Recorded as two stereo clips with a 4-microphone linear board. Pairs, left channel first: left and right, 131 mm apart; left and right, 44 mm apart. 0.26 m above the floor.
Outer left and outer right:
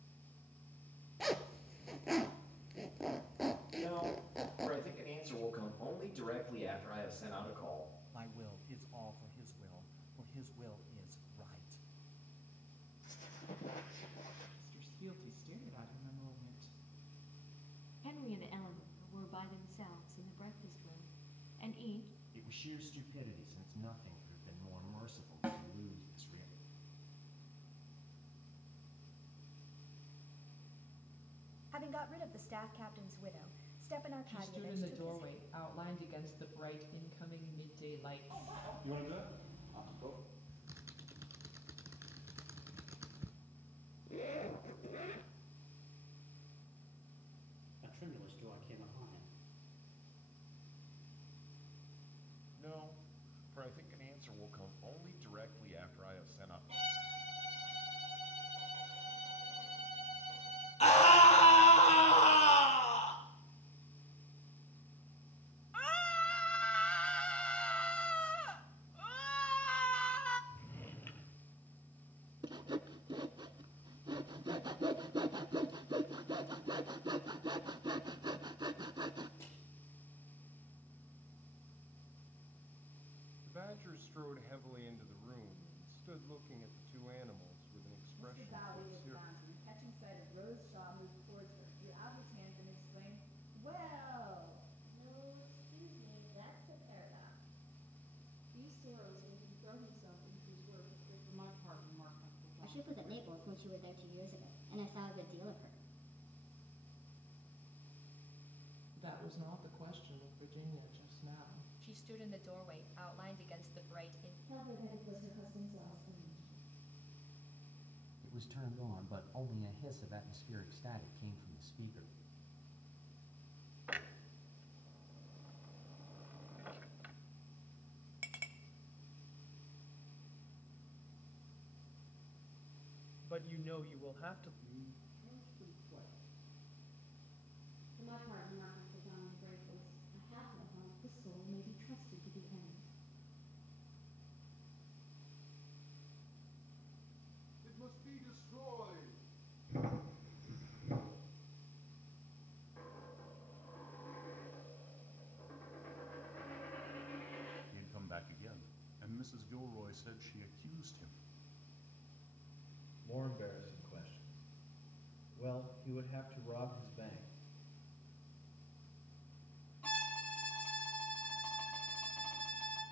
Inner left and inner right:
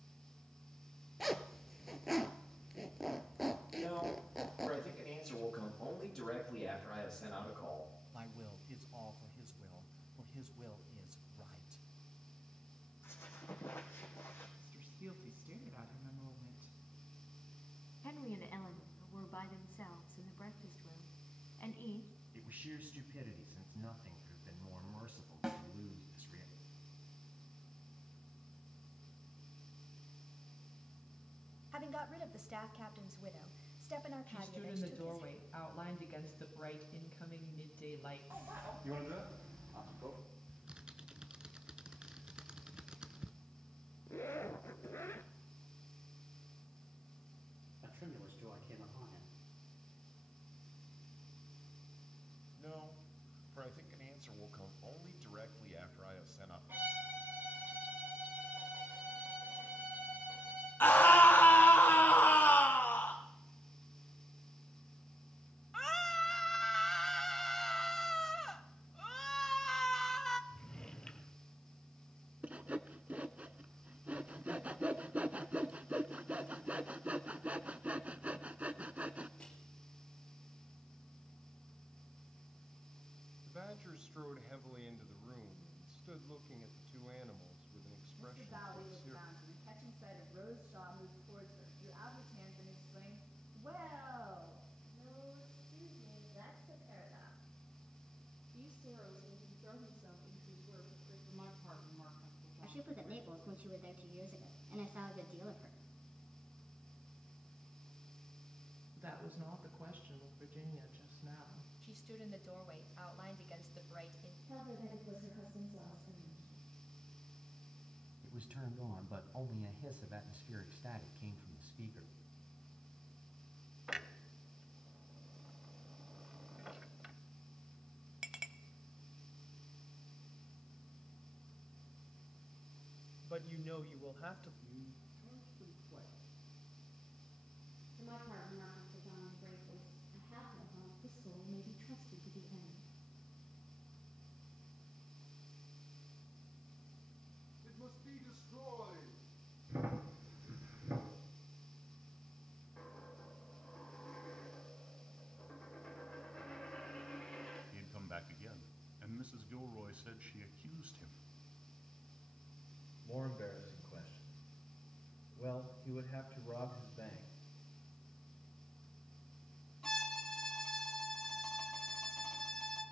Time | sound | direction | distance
1.2 | a zipper | centre (ahead or behind) | 1.1 m
3.8 | a man speaking | 10° left (ahead or behind) | 9 m
8.1 | a man speaking | 20° right (ahead or behind) | 1.1 m
13.0 | a squeak | 75° left (ahead or behind) | 3 m
14.6 | a woman speaking | 45° right (ahead or behind) | 2 m
18.0 | a woman speaking | 55° left (ahead or behind) | 1.9 m
22.3 | a man speaking | 45° right (ahead or behind) | 1.9 m
25.4 | a snare drum | 15° right (ahead or behind) | 1.4 m
31.7 | a woman speaking | 15° right (ahead or behind) | 1.2 m
34.3 | a woman speaking | 35° left (ahead or behind) | 1.6 m
38.3 | a bicycle bell | 65° right (ahead or behind) | 5.5 m
40.5 | typing on a keyboard | 20° right (ahead or behind) | 0.9 m
44.1 | a zipper | 75° left (ahead or behind) | 0.8 m
47.8 | a man speaking | 75° right (ahead or behind) | 5 m
52.6 | a man speaking | 10° right (ahead or behind) | 1.3 m
56.7 | a violin | 60° right (ahead or behind) | 10 m
60.8 | a scream | 60° left (ahead or behind) | 3 m
65.7 | a scream | 10° left (ahead or behind) | 1.0 m
70.5 | a drawer | 20° left (ahead or behind) | 1.6 m
72.4 | sawing | 35° right (ahead or behind) | 0.7 m
79.4 | crushing | 25° left (ahead or behind) | 7 m
83.5 | a man speaking | 15° right (ahead or behind) | 1.0 m
88.2 | a woman speaking | 65° right (ahead or behind) | 2.5 m
94.8 | a woman speaking | 60° right (ahead or behind) | 9 m
98.5 | a woman speaking | 60° right (ahead or behind) | 4 m
101.3 | a woman speaking | 20° right (ahead or behind) | 6 m
102.6 | a woman speaking | 40° right (ahead or behind) | 2.5 m
109.0 | a woman speaking | 45° right (ahead or behind) | 4.5 m
111.8 | a woman speaking | centre (ahead or behind) | 1.5 m
114.5 | a woman speaking | 55° right (ahead or behind) | 6.5 m
118.2 | a man speaking | 35° right (ahead or behind) | 1.7 m
123.9 | a clunk | 15° right (ahead or behind) | 0.6 m
128.2 | a clink | 15° right (ahead or behind) | 0.9 m
133.2 | a woman speaking | 10° left (ahead or behind) | 1.0 m
134.6 | a man speaking | 55° right (ahead or behind) | 2.5 m
138.0 | a woman speaking | 50° right (ahead or behind) | 6 m
141.0 | a woman speaking | 20° left (ahead or behind) | 3 m
147.6 | a man speaking | 10° right (ahead or behind) | 8 m
149.7 | a crack | 75° right (ahead or behind) | 3 m
152.8 | a dropped coin | 15° left (ahead or behind) | 7 m
157.7 | a man speaking | 30° right (ahead or behind) | 1.1 m
163.0 | a man speaking | 65° left (ahead or behind) | 4 m
169.8 | a violin | 10° left (ahead or behind) | 2.5 m